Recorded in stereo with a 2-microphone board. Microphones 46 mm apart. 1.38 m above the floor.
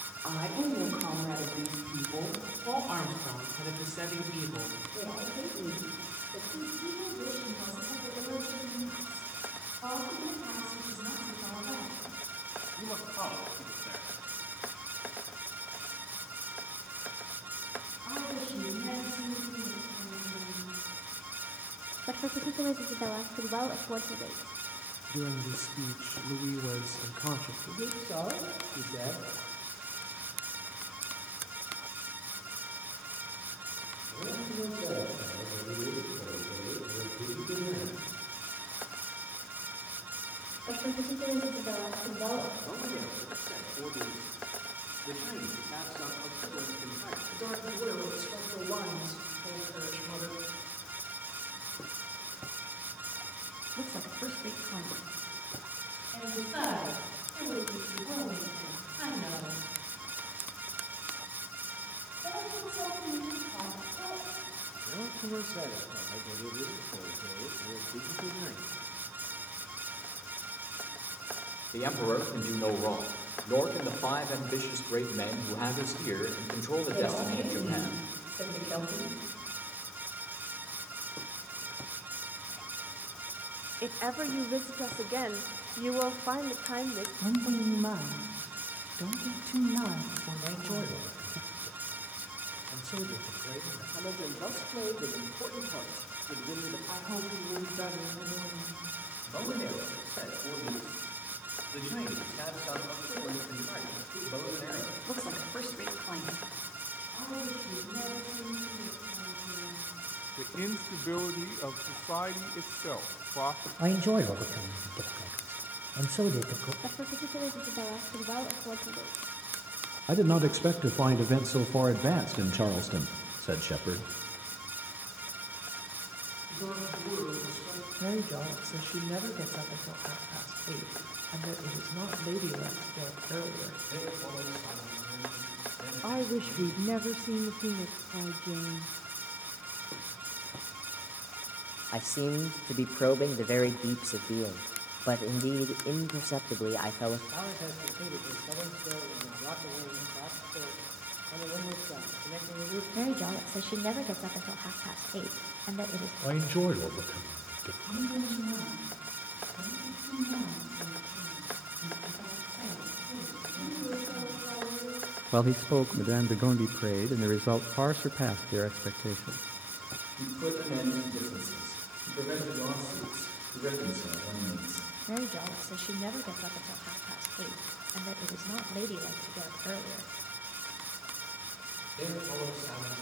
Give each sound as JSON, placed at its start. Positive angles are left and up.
{"t": 0.2, "sound": "a woman speaking", "side_deg": -35, "distance_m": 4.0}
{"t": 2.6, "sound": "a woman speaking", "side_deg": -10, "distance_m": 4.0}
{"t": 4.9, "sound": "a woman speaking", "side_deg": -10, "distance_m": 5.0}
{"t": 6.5, "sound": "a woman speaking", "side_deg": -80, "distance_m": 9.5}
{"t": 12.8, "sound": "a man speaking", "side_deg": 30, "distance_m": 2.5}
{"t": 18.1, "sound": "a woman speaking", "side_deg": -10, "distance_m": 8.5}
{"t": 22.1, "sound": "a woman speaking", "side_deg": -10, "distance_m": 0.7}
{"t": 25.1, "sound": "a woman speaking", "side_deg": 60, "distance_m": 0.9}
{"t": 27.7, "sound": "a man speaking", "side_deg": 5, "distance_m": 2.0}
{"t": 34.1, "sound": "a man speaking", "side_deg": -40, "distance_m": 5.5}
{"t": 40.7, "sound": "a woman speaking", "side_deg": 15, "distance_m": 6.5}
{"t": 42.6, "sound": "a man speaking", "side_deg": 10, "distance_m": 4.5}
{"t": 47.3, "sound": "a woman speaking", "side_deg": -15, "distance_m": 4.5}
{"t": 53.8, "sound": "a woman speaking", "side_deg": -10, "distance_m": 1.9}
{"t": 56.1, "sound": "a woman speaking", "side_deg": -25, "distance_m": 8.0}
{"t": 62.2, "sound": "a woman speaking", "side_deg": 0, "distance_m": 8.5}
{"t": 64.8, "sound": "a man speaking", "side_deg": -15, "distance_m": 2.0}
{"t": 71.7, "sound": "a man speaking", "side_deg": 85, "distance_m": 1.7}
{"t": 76.9, "sound": "a woman speaking", "side_deg": 0, "distance_m": 6.5}
{"t": 83.8, "sound": "a woman speaking", "side_deg": -50, "distance_m": 0.8}
{"t": 87.2, "sound": "a woman speaking", "side_deg": -55, "distance_m": 1.9}
{"t": 90.4, "sound": "a man speaking", "side_deg": -10, "distance_m": 1.8}
{"t": 93.9, "sound": "a man speaking", "side_deg": 55, "distance_m": 1.9}
{"t": 96.9, "sound": "a woman speaking", "side_deg": -65, "distance_m": 2.5}
{"t": 99.2, "sound": "a man speaking", "side_deg": 35, "distance_m": 3.0}
{"t": 105.1, "sound": "a woman speaking", "side_deg": 25, "distance_m": 2.5}
{"t": 107.1, "sound": "a woman speaking", "side_deg": -70, "distance_m": 9.0}
{"t": 110.4, "sound": "a man speaking", "side_deg": 50, "distance_m": 0.6}
{"t": 113.8, "sound": "a man speaking", "side_deg": -55, "distance_m": 0.7}
{"t": 116.8, "sound": "a woman speaking", "side_deg": 30, "distance_m": 0.8}
{"t": 120.1, "sound": "a man speaking", "side_deg": -80, "distance_m": 0.7}
{"t": 126.5, "sound": "a woman speaking", "side_deg": -45, "distance_m": 6.5}
{"t": 128.0, "sound": "a woman speaking", "side_deg": -70, "distance_m": 1.7}
{"t": 133.9, "sound": "a man speaking", "side_deg": 5, "distance_m": 7.5}
{"t": 136.0, "sound": "a woman speaking", "side_deg": -25, "distance_m": 0.5}
{"t": 141.9, "sound": "a man speaking", "side_deg": 65, "distance_m": 0.5}
{"t": 147.3, "sound": "a man speaking", "side_deg": -25, "distance_m": 2.0}
{"t": 152.9, "sound": "a woman speaking", "side_deg": -35, "distance_m": 1.3}
{"t": 156.2, "sound": "a man speaking", "side_deg": 40, "distance_m": 1.0}
{"t": 157.9, "sound": "a woman speaking", "side_deg": -65, "distance_m": 8.0}
{"t": 163.5, "sound": "a woman speaking", "side_deg": -85, "distance_m": 6.0}
{"t": 165.3, "sound": "a man speaking", "side_deg": -30, "distance_m": 0.5}
{"t": 170.2, "sound": "a man speaking", "side_deg": -60, "distance_m": 4.5}
{"t": 175.1, "sound": "a woman speaking", "side_deg": 10, "distance_m": 1.3}
{"t": 182.0, "sound": "a man speaking", "side_deg": 0, "distance_m": 5.0}